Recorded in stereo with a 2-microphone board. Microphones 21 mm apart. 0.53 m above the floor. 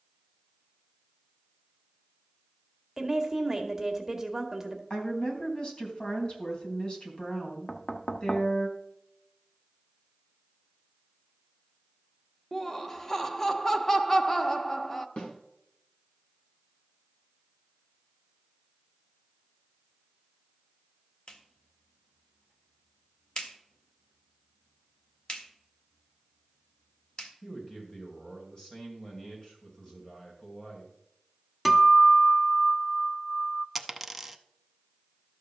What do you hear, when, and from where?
3.0 s a woman speaking: 20° right (ahead or behind), 1.6 m
4.9 s a woman speaking: 45° left (ahead or behind), 3.5 m
7.7 s knocking: 50° left (ahead or behind), 0.7 m
12.5 s laughter: 20° left (ahead or behind), 0.8 m
15.2 s a snare drum: 65° left (ahead or behind), 3 m
21.3 s a clap: 40° left (ahead or behind), 1.6 m
27.4 s a man speaking: 40° left (ahead or behind), 2.5 m
31.6 s a guitar: 5° left (ahead or behind), 1.2 m
33.8 s a dropped coin: 5° right (ahead or behind), 0.7 m